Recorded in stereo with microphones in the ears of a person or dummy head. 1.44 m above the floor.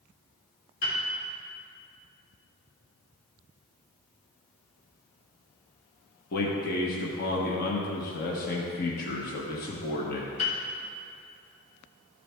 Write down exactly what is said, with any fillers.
Blake gazed upon the unpossessing features of his subordinate.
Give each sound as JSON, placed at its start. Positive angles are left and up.
{"t": 0.8, "sound": "a piano", "side_deg": 55, "distance_m": 1.8}
{"t": 6.3, "sound": "a man speaking", "side_deg": 45, "distance_m": 1.0}
{"t": 10.4, "sound": "a piano", "side_deg": 70, "distance_m": 1.6}